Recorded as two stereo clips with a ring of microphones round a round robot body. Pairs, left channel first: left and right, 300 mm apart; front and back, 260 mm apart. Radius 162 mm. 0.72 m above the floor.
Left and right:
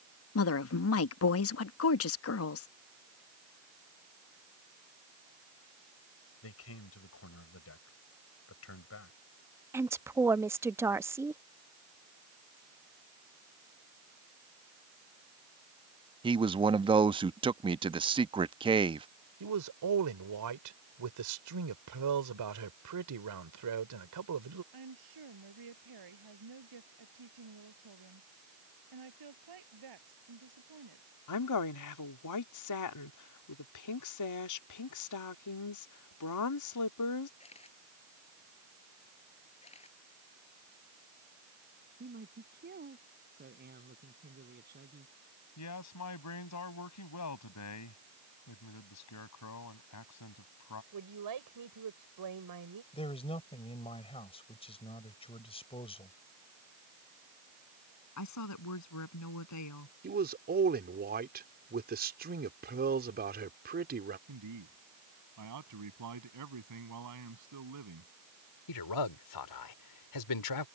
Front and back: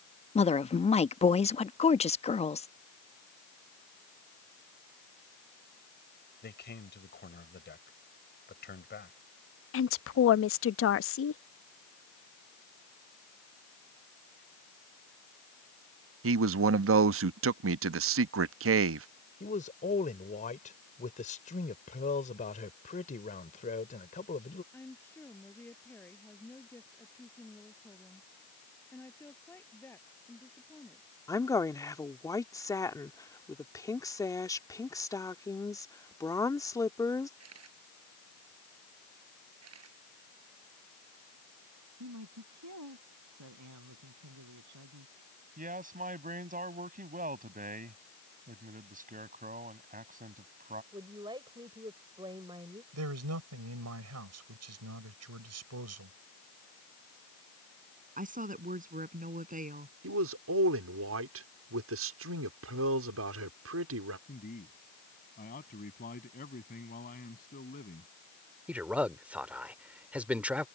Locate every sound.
0.3 s a woman speaking: 60° left
6.4 s a man speaking: 50° left
9.7 s a woman speaking: 10° right
16.2 s a man speaking: 160° right
19.4 s a man speaking: 65° right
24.7 s a woman speaking: 85° right
31.3 s a woman speaking: 75° left
37.4 s a camera shutter: 160° left
42.0 s a man speaking: 150° right
45.6 s a man speaking: 125° left
50.9 s a man speaking: 105° right
52.9 s a man speaking: 160° left
58.2 s a woman speaking: 120° left
60.0 s a man speaking: 145° right
64.3 s a man speaking: 65° right
68.7 s a man speaking: 95° left